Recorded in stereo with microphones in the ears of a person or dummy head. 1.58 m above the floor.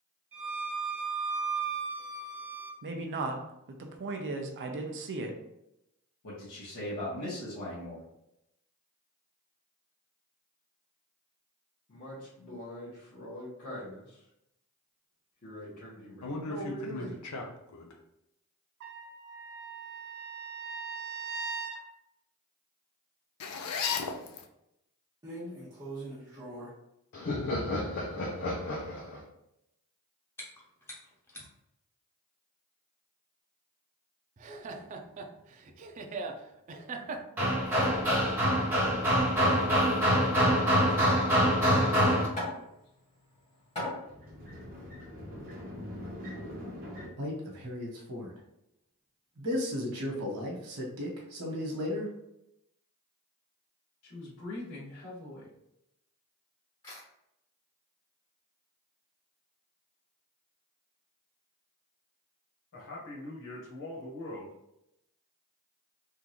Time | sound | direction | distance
0.3 | a violin | 10° right (ahead or behind) | 1.0 m
2.8 | a man speaking | 60° right (ahead or behind) | 0.7 m
6.2 | a man speaking | 75° left (ahead or behind) | 1.5 m
11.9 | a man speaking | 45° left (ahead or behind) | 1.5 m
16.2 | a man speaking | 90° left | 0.7 m
18.8 | a trumpet | 70° right (ahead or behind) | 0.8 m
23.4 | a zipper | 75° left (ahead or behind) | 0.5 m
25.2 | a drawer | 20° right (ahead or behind) | 1.1 m
27.1 | laughter | 60° left (ahead or behind) | 0.7 m
30.4 | chewing | 10° left (ahead or behind) | 0.9 m
34.4 | laughter | 35° right (ahead or behind) | 0.5 m
37.4 | hammering | 10° right (ahead or behind) | 1.1 m
42.4 | hammering | 35° left (ahead or behind) | 1.8 m
44.0 | a sliding door | 45° right (ahead or behind) | 1.0 m
47.2 | a man speaking | 80° right | 1.3 m
54.0 | a woman speaking | 55° left (ahead or behind) | 2.0 m
56.8 | a camera shutter | 15° left (ahead or behind) | 1.4 m
62.7 | a man speaking | 65° left (ahead or behind) | 1.3 m